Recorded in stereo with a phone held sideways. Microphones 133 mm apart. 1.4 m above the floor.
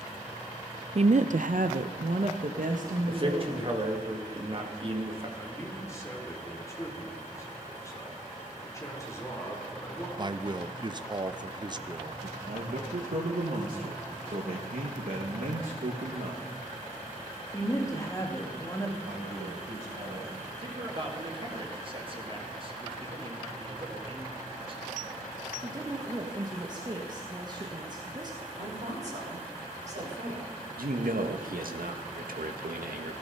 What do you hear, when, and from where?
0.9 s a woman speaking: 45° right (ahead or behind), 0.5 m; by 3.8 s 65° right (ahead or behind), 2.0 m
3.1 s a man speaking: 40° right (ahead or behind), 2.5 m
5.4 s a man speaking: 20° left (ahead or behind), 3.5 m
10.2 s a man speaking: 30° right (ahead or behind), 0.6 m
12.2 s a man speaking: 75° right (ahead or behind), 2.0 m
17.5 s a woman speaking: 20° left (ahead or behind), 2.5 m
19.0 s a man speaking: 50° right (ahead or behind), 7.5 m
20.6 s a man speaking: 40° right (ahead or behind), 2.5 m
25.6 s a woman speaking: 30° right (ahead or behind), 1.5 m
28.6 s a woman speaking: 55° right (ahead or behind), 6 m
30.8 s a man speaking: 90° right, 1.7 m